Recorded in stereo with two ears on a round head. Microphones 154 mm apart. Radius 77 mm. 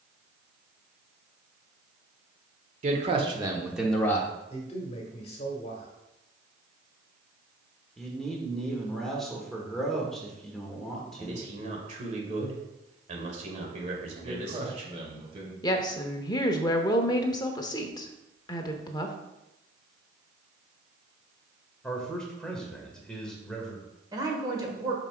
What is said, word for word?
Get crushed then within the rock. You needn't even wrestle for grubs if you don't want And to. is he not truly good? And must he not be represented Get as crushed such? then within Yes, and here's where Will made himself a seat, added Bluff. Our first president is Reverend And I'm going to work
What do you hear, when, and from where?
2.8 s a man speaking: 45° right (ahead or behind), 1.3 m; by 4.3 s 20° left (ahead or behind), 1.1 m
4.5 s a man speaking: 35° left (ahead or behind), 1.6 m
8.0 s a man speaking: centre (ahead or behind), 1.5 m
11.2 s a man speaking: 40° right (ahead or behind), 2.0 m
14.2 s a man speaking: 30° right (ahead or behind), 2 m
15.6 s a woman speaking: 25° left (ahead or behind), 0.9 m
21.8 s a man speaking: 5° left (ahead or behind), 1.7 m
24.1 s a woman speaking: 25° right (ahead or behind), 1.8 m